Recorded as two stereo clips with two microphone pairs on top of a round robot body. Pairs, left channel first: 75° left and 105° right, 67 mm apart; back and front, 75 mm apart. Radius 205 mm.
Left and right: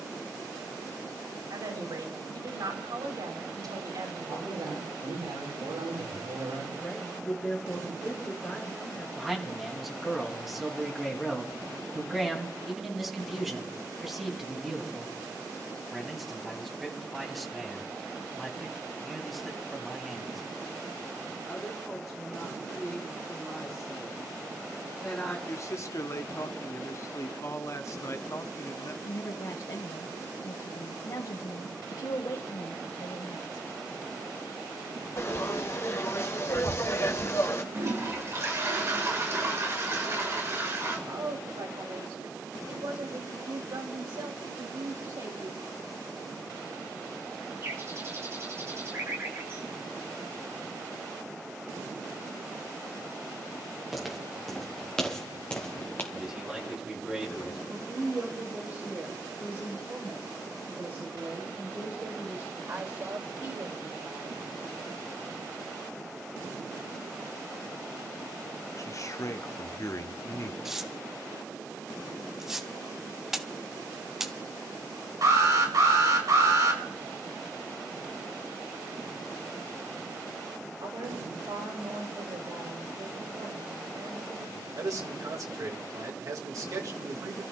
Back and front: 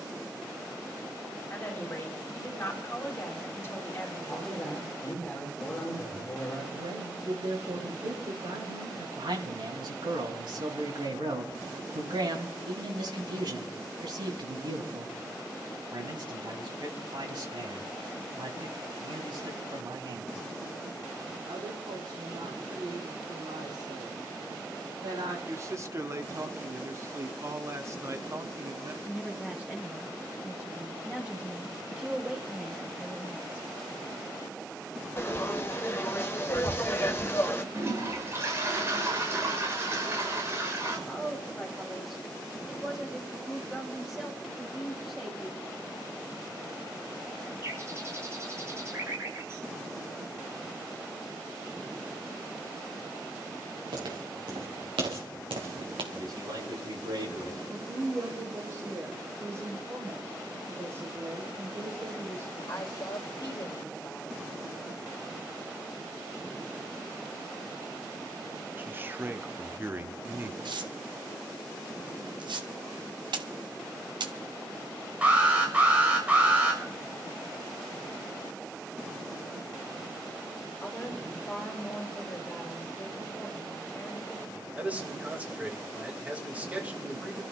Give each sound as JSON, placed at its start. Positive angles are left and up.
{"t": 1.5, "sound": "a woman speaking", "azimuth_deg": -120, "distance_m": 6.0}
{"t": 4.3, "sound": "a man speaking", "azimuth_deg": -110, "distance_m": 8.0}
{"t": 6.7, "sound": "a woman speaking", "azimuth_deg": -5, "distance_m": 7.0}
{"t": 9.2, "sound": "a man speaking", "azimuth_deg": -15, "distance_m": 4.0}
{"t": 15.9, "sound": "a man speaking", "azimuth_deg": -15, "distance_m": 3.5}
{"t": 21.5, "sound": "a woman speaking", "azimuth_deg": -10, "distance_m": 5.5}
{"t": 25.4, "sound": "a man speaking", "azimuth_deg": 45, "distance_m": 1.4}
{"t": 29.0, "sound": "a woman speaking", "azimuth_deg": 80, "distance_m": 2.5}
{"t": 35.2, "sound": "frying", "azimuth_deg": 125, "distance_m": 1.5}
{"t": 37.7, "sound": "a toilet flushing", "azimuth_deg": -55, "distance_m": 8.0}
{"t": 41.1, "sound": "a woman speaking", "azimuth_deg": -90, "distance_m": 3.0}
{"t": 47.6, "sound": "a bird", "azimuth_deg": -55, "distance_m": 9.0}
{"t": 53.9, "sound": "footsteps", "azimuth_deg": -15, "distance_m": 4.0}
{"t": 56.1, "sound": "a man speaking", "azimuth_deg": -25, "distance_m": 5.5}
{"t": 57.7, "sound": "a woman speaking", "azimuth_deg": -50, "distance_m": 3.5}
{"t": 62.7, "sound": "a woman speaking", "azimuth_deg": -145, "distance_m": 2.0}
{"t": 68.8, "sound": "a man speaking", "azimuth_deg": 60, "distance_m": 1.3}
{"t": 70.7, "sound": "tearing paper", "azimuth_deg": -20, "distance_m": 1.1}
{"t": 75.2, "sound": "an alarm", "azimuth_deg": -75, "distance_m": 8.0}
{"t": 80.8, "sound": "a woman speaking", "azimuth_deg": -110, "distance_m": 8.5}
{"t": 84.5, "sound": "a man speaking", "azimuth_deg": -70, "distance_m": 3.0}